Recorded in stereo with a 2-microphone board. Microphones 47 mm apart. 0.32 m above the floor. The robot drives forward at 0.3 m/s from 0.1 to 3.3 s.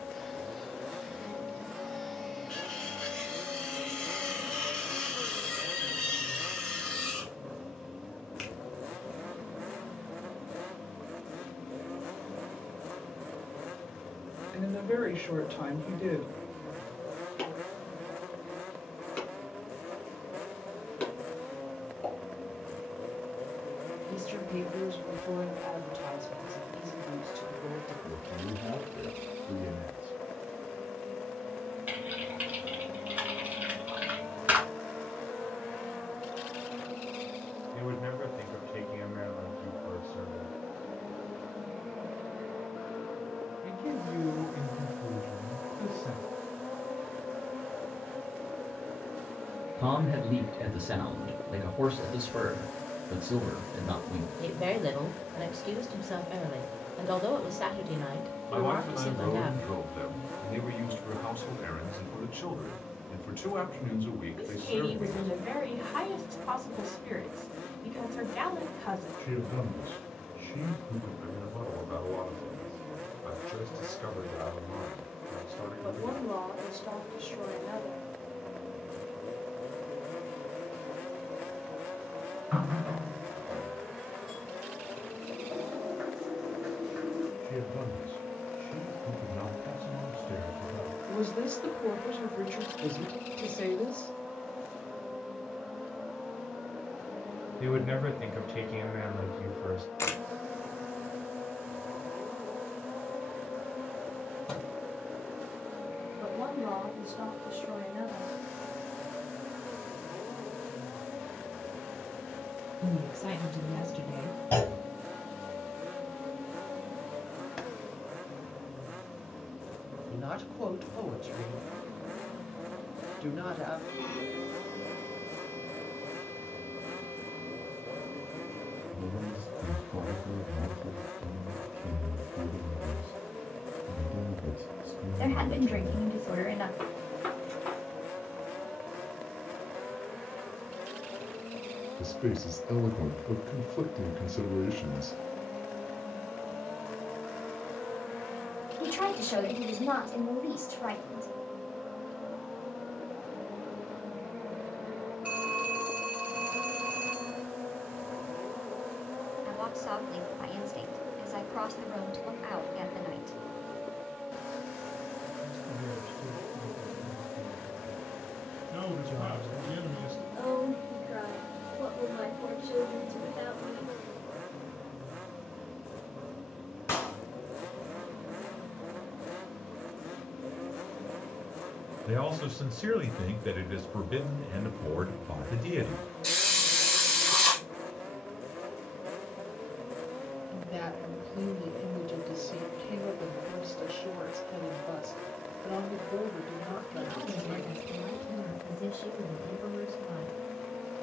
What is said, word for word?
And in a very short time, he did. Eastern papers were full of advertisements of easy routes to the gold digger. Can you help this? Who you next? They would never think of taking a man like you for a servant. I give you, in conclusion, the sound. Tom had leaped at the sound, like a horse at the spur, but Silver had not winked. Ate very little, and excused himself early. And although it was Saturday night, he remarked as he went out. My wife drove them, and they were used for household errands and for the children. And for two afternoons a week, Miss they Katie served was in the very highest possible spirits, because her gallant cousin... She had done this. She who could bring in a muddle about a lot of things. I've just discovered that I'm a mind. I'm starting but to one law will stop destroy another. She had done this. She who could not pass him on the stairs without... Was this the purpose of Richard's visit, to say this? They would never think of taking a man like you first. But one law does not destroy another. In the excitement of yesterday, do not quote poetry. Do not have... Lilies and sparkle melted in came through the windows, and the delegates screamed. There had been drinking and disorder enough. His face is eloquent of conflicting considerations. He tried to show that he was not in the least frightened. I walked softly, by instinct, as I crossed the room to look out at the night. Mister Hare stood looking at his dear daughter. No, this perhaps the enemy is... Oh, he cried, what will my poor children do without me? They also sincerely think that it is forbidden and abhorred by the deity. That from cleanly image of deceit came up and thrust a short head and bust, but on the boulder did not drag its tail. The always was as polite to her as if she were the emperor's wife.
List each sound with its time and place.
2.5 s cutlery clinking: 15° left (ahead or behind), 2 m
8.4 s a finger snap: 10° left (ahead or behind), 1.7 m
14.5 s a woman speaking: 20° left (ahead or behind), 1.5 m
17.4 s chopping: 30° left (ahead or behind), 2.5 m
22.0 s a pop: 25° left (ahead or behind), 4 m
24.1 s a woman speaking: 10° right (ahead or behind), 2.0 m
28.0 s a man speaking: 25° right (ahead or behind), 2.5 m
31.9 s typing on a keyboard: 35° right (ahead or behind), 1.5 m
37.7 s a man speaking: 35° left (ahead or behind), 1.0 m
43.6 s a man speaking: 20° left (ahead or behind), 1.2 m
49.8 s a man speaking: 20° right (ahead or behind), 1.6 m
54.4 s a woman speaking: 10° left (ahead or behind), 1.3 m
58.5 s a man speaking: 40° left (ahead or behind), 1.3 m
64.4 s a woman speaking: 10° left (ahead or behind), 1.5 m
69.2 s a man speaking: 50° left (ahead or behind), 1.7 m
71.2 s a man speaking: 15° left (ahead or behind), 1.0 m
75.8 s a woman speaking: 15° left (ahead or behind), 1.1 m
82.5 s a running tap: 10° right (ahead or behind), 1.0 m
87.4 s a man speaking: 30° left (ahead or behind), 1.0 m
91.1 s a woman speaking: 25° left (ahead or behind), 1.0 m
97.6 s a man speaking: 15° left (ahead or behind), 1.5 m
100.0 s a camera shutter: 70° left (ahead or behind), 0.9 m
104.5 s a microwave: 20° left (ahead or behind), 3 m
106.2 s a woman speaking: 20° right (ahead or behind), 1.8 m
112.8 s a woman speaking: 20° left (ahead or behind), 2.5 m
114.5 s a clunk: 35° left (ahead or behind), 1.6 m
117.6 s boiling: 10° left (ahead or behind), 0.9 m
120.1 s a woman speaking: 5° left (ahead or behind), 0.9 m
123.9 s a violin: 70° left (ahead or behind), 1.2 m
128.9 s a man speaking: 30° right (ahead or behind), 1.9 m
135.2 s a woman speaking: 50° left (ahead or behind), 2 m
136.8 s a gunshot: 5° left (ahead or behind), 2.5 m
142.0 s a man speaking: 10° left (ahead or behind), 0.9 m
148.8 s a woman speaking: 55° left (ahead or behind), 1.6 m
155.2 s a phone ringing: 25° right (ahead or behind), 1.2 m
159.4 s a woman speaking: centre (ahead or behind), 1.0 m
165.4 s a man speaking: 5° right (ahead or behind), 1.5 m
168.7 s a man speaking: 30° right (ahead or behind), 1.4 m
170.3 s a woman speaking: 45° left (ahead or behind), 3.5 m
176.9 s a clap: 60° left (ahead or behind), 3 m
182.1 s a man speaking: 15° right (ahead or behind), 1.0 m
186.2 s a hiss: 25° left (ahead or behind), 2.5 m
190.5 s a woman speaking: 15° left (ahead or behind), 1.1 m
196.9 s a woman speaking: 45° left (ahead or behind), 4 m